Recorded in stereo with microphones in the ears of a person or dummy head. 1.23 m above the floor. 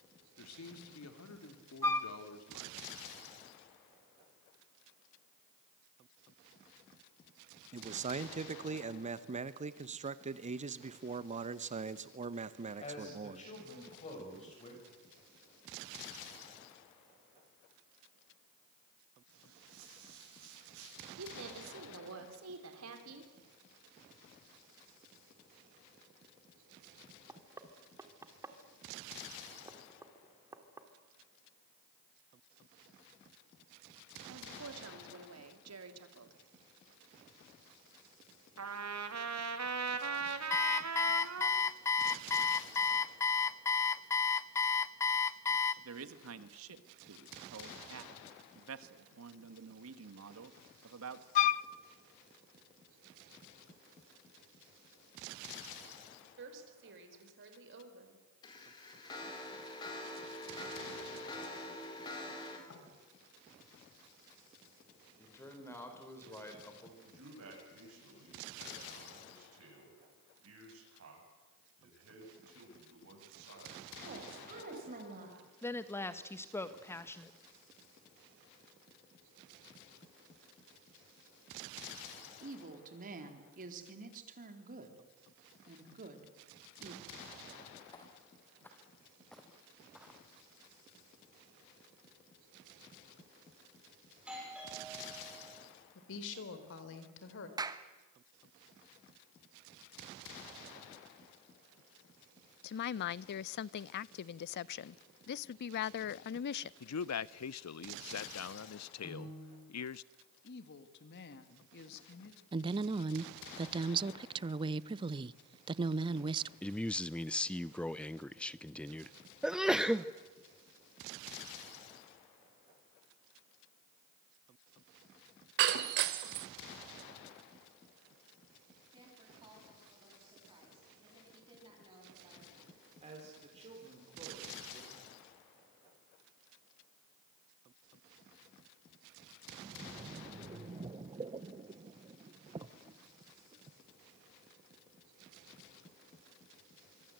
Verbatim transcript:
There seems to be one hundred forty dollars left. It was scientifically and mathematically constructed ages before modern science or mathematics were born. As the children closed with You've never seen the works either, have you? Four times one way, Jerry chuckled. There is a kind of ship, too, called a cat, a vessel formed on the Norwegian model of about... First series was hardly over. He turned now to his right up on the drew back hastily and his tail, ears cocked, and head tilted to one side. Yes, my love. Then at last he spoke, passionate. Evil to man is in its turn good, and good evil. But be sure, Polly, to hurt. To my mind, there is something active in deception. This would be rather an omission. He drew back hastily and sat down on his tail, ears... Evil to man is in it. And then anon, that damsel picked her away privily, that no man wist... It amuses me to see you grow angry, she continued.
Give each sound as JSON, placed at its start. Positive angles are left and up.
{"t": 0.4, "sound": "a man speaking", "side_deg": 85, "distance_m": 3.0}
{"t": 1.8, "sound": "a flute", "side_deg": 20, "distance_m": 1.3}
{"t": 7.7, "sound": "a man speaking", "side_deg": -35, "distance_m": 0.8}
{"t": 12.8, "sound": "a man speaking", "side_deg": 40, "distance_m": 7.0}
{"t": 19.3, "sound": "footsteps", "side_deg": -65, "distance_m": 9.0}
{"t": 21.2, "sound": "a woman speaking", "side_deg": -75, "distance_m": 3.0}
{"t": 27.3, "sound": "knocking", "side_deg": -15, "distance_m": 1.9}
{"t": 34.3, "sound": "a woman speaking", "side_deg": -85, "distance_m": 2.5}
{"t": 38.6, "sound": "a trumpet", "side_deg": -85, "distance_m": 1.9}
{"t": 40.5, "sound": "an alarm clock", "side_deg": 20, "distance_m": 0.7}
{"t": 45.8, "sound": "a man speaking", "side_deg": -80, "distance_m": 1.8}
{"t": 51.4, "sound": "a flute", "side_deg": 45, "distance_m": 0.6}
{"t": 56.2, "sound": "a woman speaking", "side_deg": -60, "distance_m": 5.0}
{"t": 58.4, "sound": "a chime", "side_deg": 25, "distance_m": 4.5}
{"t": 62.7, "sound": "knocking", "side_deg": 80, "distance_m": 7.0}
{"t": 65.2, "sound": "a man speaking", "side_deg": 15, "distance_m": 4.0}
{"t": 67.0, "sound": "a man speaking", "side_deg": -70, "distance_m": 8.5}
{"t": 74.0, "sound": "a woman speaking", "side_deg": -45, "distance_m": 6.0}
{"t": 75.6, "sound": "a woman speaking", "side_deg": 15, "distance_m": 1.3}
{"t": 82.4, "sound": "a woman speaking", "side_deg": -45, "distance_m": 3.5}
{"t": 87.9, "sound": "footsteps", "side_deg": 25, "distance_m": 3.0}
{"t": 94.1, "sound": "a doorbell", "side_deg": -5, "distance_m": 6.5}
{"t": 96.0, "sound": "a woman speaking", "side_deg": 70, "distance_m": 4.0}
{"t": 97.6, "sound": "a clap", "side_deg": -20, "distance_m": 1.0}
{"t": 102.6, "sound": "a woman speaking", "side_deg": 55, "distance_m": 0.5}
{"t": 106.8, "sound": "a man speaking", "side_deg": 80, "distance_m": 0.7}
{"t": 109.0, "sound": "a piano", "side_deg": 25, "distance_m": 6.0}
{"t": 110.4, "sound": "a woman speaking", "side_deg": 60, "distance_m": 2.0}
{"t": 112.5, "sound": "a woman speaking", "side_deg": -25, "distance_m": 0.6}
{"t": 116.6, "sound": "a man speaking", "side_deg": 5, "distance_m": 0.5}
{"t": 119.4, "sound": "a sneeze", "side_deg": 0, "distance_m": 0.6}
{"t": 125.6, "sound": "breaking glass", "side_deg": -55, "distance_m": 1.5}
{"t": 128.9, "sound": "a woman speaking", "side_deg": -25, "distance_m": 9.5}
{"t": 133.0, "sound": "a man speaking", "side_deg": -30, "distance_m": 4.5}
{"t": 139.6, "sound": "a splash", "side_deg": -25, "distance_m": 0.8}